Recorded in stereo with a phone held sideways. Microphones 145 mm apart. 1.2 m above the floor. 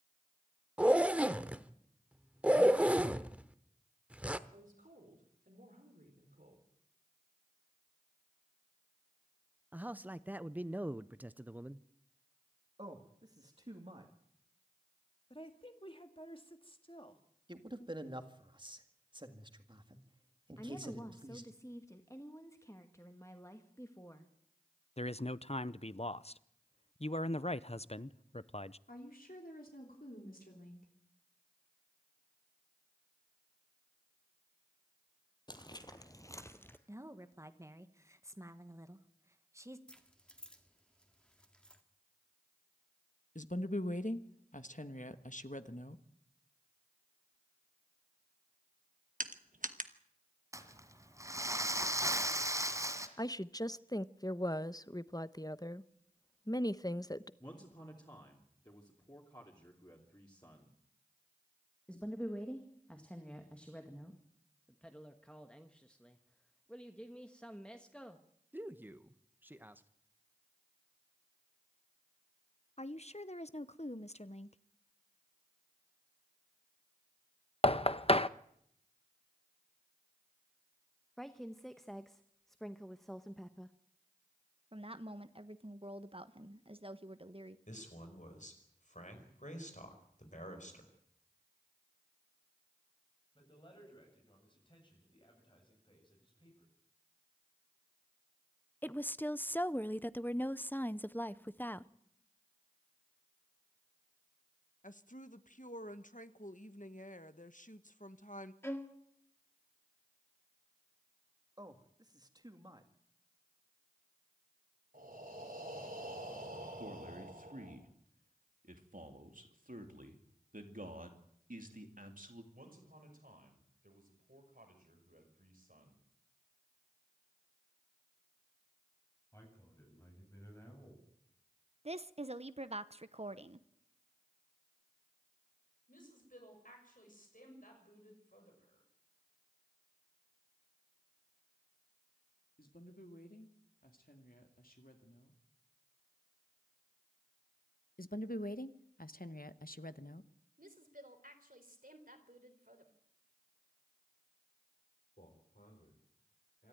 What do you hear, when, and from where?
0.8 s a zipper: 10° right (ahead or behind), 0.9 m
4.5 s a woman speaking: 70° right (ahead or behind), 4.5 m
9.7 s a man speaking: 10° right (ahead or behind), 0.5 m
12.8 s a man speaking: 45° right (ahead or behind), 2.5 m
15.3 s a woman speaking: 40° left (ahead or behind), 2 m
17.5 s a man speaking: 35° right (ahead or behind), 1.9 m
20.6 s a woman speaking: 20° left (ahead or behind), 1.6 m
25.0 s a man speaking: 45° left (ahead or behind), 0.6 m
28.9 s a woman speaking: 85° left, 3.5 m
35.5 s footsteps: 30° left (ahead or behind), 1.5 m; by 36.8 s 15° left (ahead or behind), 1.3 m
36.9 s a woman speaking: 20° right (ahead or behind), 1.5 m
39.9 s keys jangling: 5° left (ahead or behind), 1.8 m
43.4 s a woman speaking: 60° left (ahead or behind), 1.2 m
49.2 s crushing: 65° right (ahead or behind), 1.2 m
50.5 s crumpling: 20° right (ahead or behind), 2.0 m
53.2 s a woman speaking: 25° left (ahead or behind), 0.7 m
57.4 s a man speaking: 30° left (ahead or behind), 3 m
61.9 s a woman speaking: 10° left (ahead or behind), 2 m
64.7 s a man speaking: 5° left (ahead or behind), 1.2 m
68.5 s a man speaking: 15° right (ahead or behind), 1.0 m
72.8 s a woman speaking: 50° left (ahead or behind), 0.8 m
77.6 s knocking: 40° left (ahead or behind), 0.6 m
81.2 s a woman speaking: centre (ahead or behind), 0.9 m
84.7 s a woman speaking: 40° right (ahead or behind), 1.2 m
87.7 s a man speaking: 60° left (ahead or behind), 5 m
93.3 s a man speaking: 35° left (ahead or behind), 8.5 m
98.8 s a woman speaking: 15° left (ahead or behind), 0.6 m
104.8 s a woman speaking: 60° left (ahead or behind), 1.2 m
108.6 s a violin: 15° left (ahead or behind), 1.7 m
111.6 s a man speaking: 30° right (ahead or behind), 2 m
114.9 s breathing: 85° right, 5 m
116.8 s a man speaking: 70° right (ahead or behind), 3 m
122.5 s a man speaking: 80° right, 6 m
129.3 s a man speaking: 20° left (ahead or behind), 9 m
131.8 s a woman speaking: 45° right (ahead or behind), 0.8 m
135.9 s a woman speaking: 70° left (ahead or behind), 7 m
142.6 s a woman speaking: 85° left, 2 m
148.0 s a woman speaking: 85° left, 1.0 m
150.6 s a woman speaking: 75° right (ahead or behind), 3.5 m
155.2 s a man speaking: 75° left (ahead or behind), 4.5 m